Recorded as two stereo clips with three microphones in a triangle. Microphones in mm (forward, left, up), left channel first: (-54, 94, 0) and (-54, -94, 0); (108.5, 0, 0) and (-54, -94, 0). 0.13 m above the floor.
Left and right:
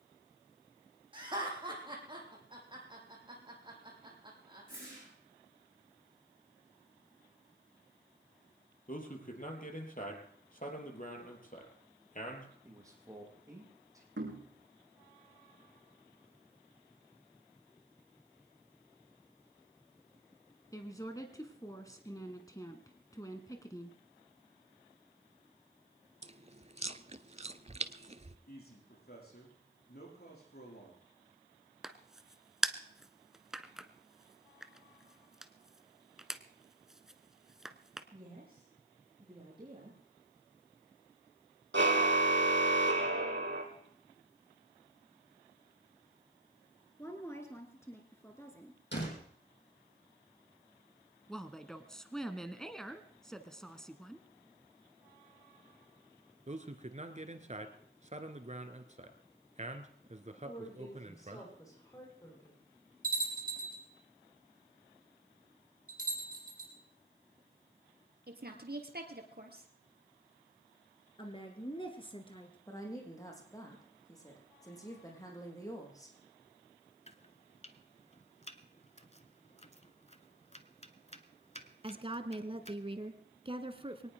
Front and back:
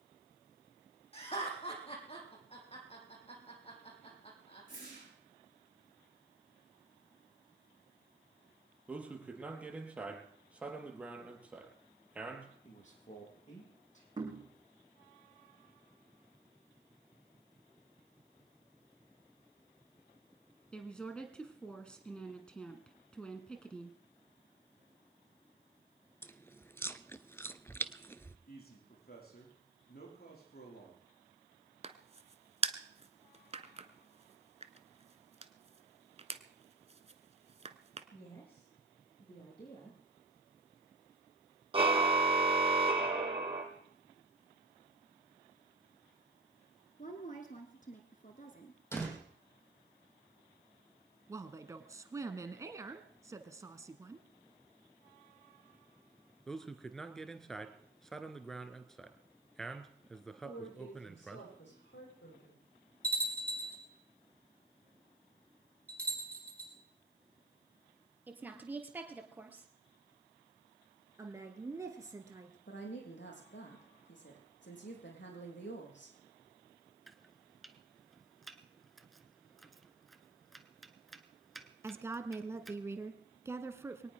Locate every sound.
1.1 s laughter: 25° right, 6.5 m
4.7 s a whoosh: 70° left, 7.5 m
8.9 s a man speaking: 130° left, 4 m
12.6 s a man speaking: 15° right, 5 m
14.2 s knocking: 85° right, 6 m
20.7 s a woman speaking: 105° left, 1.3 m
26.2 s chewing: 45° right, 0.6 m
28.5 s a man speaking: 60° left, 7 m
31.8 s a crack: 175° right, 0.9 m
38.1 s a woman speaking: 30° right, 6 m
41.7 s a car horn: 90° right, 2.5 m
47.0 s a woman speaking: 20° left, 1.7 m
48.9 s a door slam: 105° left, 4.5 m
51.3 s a woman speaking: 175° left, 1.2 m
56.5 s a man speaking: 55° right, 1.5 m
60.4 s a woman speaking: 20° left, 8.5 m
63.0 s a bell: 50° right, 5 m
68.3 s a woman speaking: 70° right, 2.5 m
71.2 s a woman speaking: 145° left, 1.9 m
72.7 s a woman speaking: 20° left, 5.5 m
77.1 s chopping: 120° left, 1.0 m
81.8 s a woman speaking: 90° right, 1.2 m